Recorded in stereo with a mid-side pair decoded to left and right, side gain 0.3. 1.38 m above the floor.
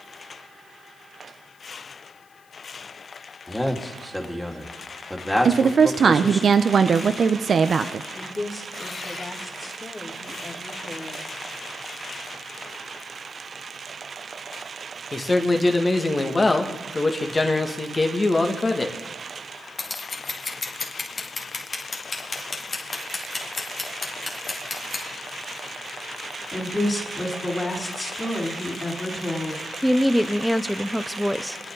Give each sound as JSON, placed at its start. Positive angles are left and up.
{"t": 3.5, "sound": "a man speaking", "azimuth_deg": 5, "distance_m": 2.5}
{"t": 5.5, "sound": "a woman speaking", "azimuth_deg": -60, "distance_m": 0.6}
{"t": 8.1, "sound": "a woman speaking", "azimuth_deg": 35, "distance_m": 3.5}
{"t": 15.1, "sound": "a man speaking", "azimuth_deg": 35, "distance_m": 1.9}
{"t": 19.8, "sound": "scissors", "azimuth_deg": 45, "distance_m": 2.5}
{"t": 26.5, "sound": "a woman speaking", "azimuth_deg": 35, "distance_m": 4.0}
{"t": 29.8, "sound": "a woman speaking", "azimuth_deg": 0, "distance_m": 0.6}